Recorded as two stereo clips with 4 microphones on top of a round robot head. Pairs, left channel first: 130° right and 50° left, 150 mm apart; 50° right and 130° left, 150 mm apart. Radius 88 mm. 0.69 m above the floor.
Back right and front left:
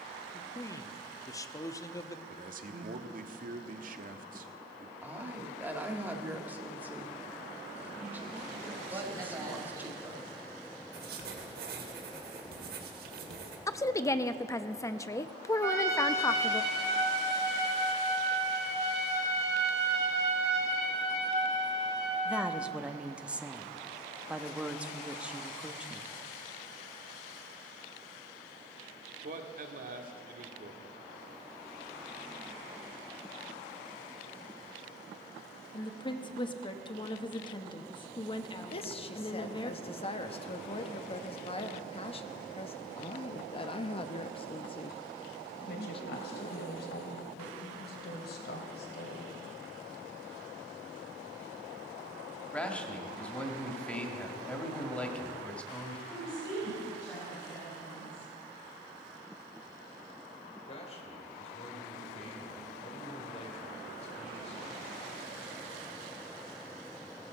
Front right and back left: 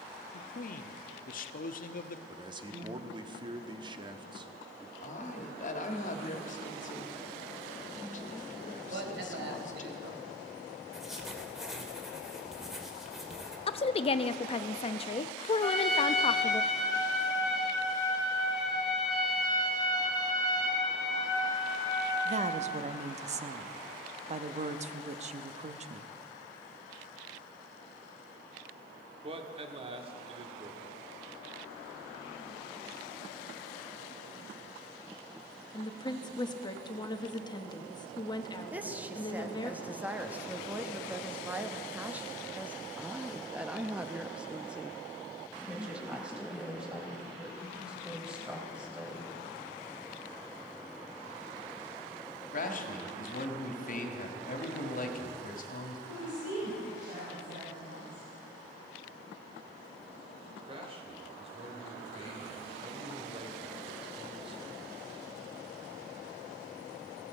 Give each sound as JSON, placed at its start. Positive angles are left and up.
{"t": 0.3, "sound": "a man speaking", "azimuth_deg": -60, "distance_m": 0.9}
{"t": 2.3, "sound": "a man speaking", "azimuth_deg": 70, "distance_m": 1.2}
{"t": 5.0, "sound": "a woman speaking", "azimuth_deg": -25, "distance_m": 1.8}
{"t": 8.9, "sound": "a man speaking", "azimuth_deg": 125, "distance_m": 3.0}
{"t": 10.9, "sound": "writing", "azimuth_deg": 40, "distance_m": 2.5}
{"t": 13.7, "sound": "a woman speaking", "azimuth_deg": -70, "distance_m": 0.5}
{"t": 15.6, "sound": "a trumpet", "azimuth_deg": 40, "distance_m": 4.0}
{"t": 22.2, "sound": "a woman speaking", "azimuth_deg": 130, "distance_m": 0.8}
{"t": 29.2, "sound": "a man speaking", "azimuth_deg": 80, "distance_m": 1.6}
{"t": 35.7, "sound": "a woman speaking", "azimuth_deg": -95, "distance_m": 1.1}
{"t": 38.7, "sound": "a woman speaking", "azimuth_deg": -155, "distance_m": 1.1}
{"t": 43.0, "sound": "a woman speaking", "azimuth_deg": -155, "distance_m": 0.5}
{"t": 45.7, "sound": "a woman speaking", "azimuth_deg": -150, "distance_m": 3.5}
{"t": 52.5, "sound": "a man speaking", "azimuth_deg": -45, "distance_m": 1.9}
{"t": 56.1, "sound": "a woman speaking", "azimuth_deg": 165, "distance_m": 5.5}
{"t": 60.7, "sound": "a man speaking", "azimuth_deg": -175, "distance_m": 3.0}